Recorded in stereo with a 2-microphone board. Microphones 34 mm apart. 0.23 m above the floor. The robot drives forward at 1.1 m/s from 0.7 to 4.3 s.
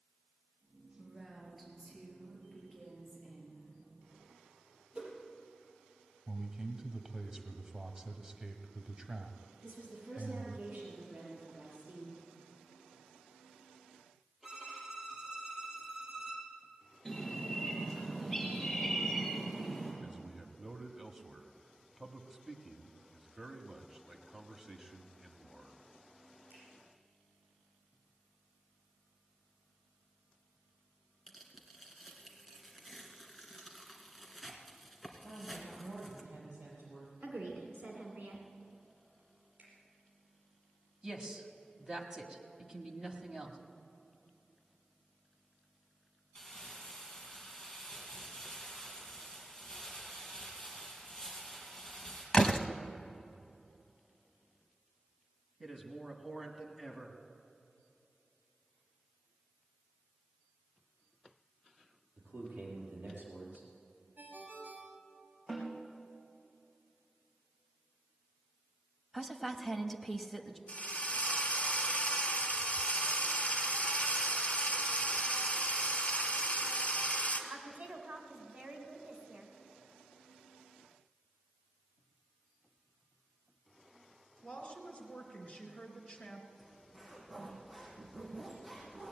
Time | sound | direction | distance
1.0 | a woman speaking | 10° right (ahead or behind) | 4.5 m
5.0 | a whoosh | 25° right (ahead or behind) | 5 m
6.3 | a man speaking | 20° right (ahead or behind) | 1.5 m
9.6 | a woman speaking | 45° right (ahead or behind) | 4.5 m
14.4 | a violin | 15° right (ahead or behind) | 4.5 m
17.1 | a bird | 5° left (ahead or behind) | 5 m
20.0 | a man speaking | 15° right (ahead or behind) | 1.1 m
26.5 | a finger snap | 75° right (ahead or behind) | 7.5 m
31.3 | tearing paper | centre (ahead or behind) | 2.0 m
35.2 | a woman speaking | 70° right (ahead or behind) | 5.5 m
37.2 | a woman speaking | 55° right (ahead or behind) | 2 m
39.6 | a finger snap | 55° right (ahead or behind) | 4.5 m
41.0 | a woman speaking | 20° right (ahead or behind) | 1.6 m
46.4 | crumpling | 25° left (ahead or behind) | 5.5 m
52.3 | a door slam | 25° left (ahead or behind) | 0.9 m
55.6 | a man speaking | 10° right (ahead or behind) | 2 m
62.2 | a man speaking | 45° right (ahead or behind) | 5 m
64.2 | a ringtone | 70° right (ahead or behind) | 3 m
65.5 | a snare drum | 10° left (ahead or behind) | 4.5 m
69.1 | a woman speaking | 5° left (ahead or behind) | 1.0 m
70.7 | a drill | 45° left (ahead or behind) | 2 m
77.5 | a woman speaking | 45° right (ahead or behind) | 1.9 m
84.4 | a woman speaking | 40° left (ahead or behind) | 3 m
86.6 | a zipper | centre (ahead or behind) | 4.5 m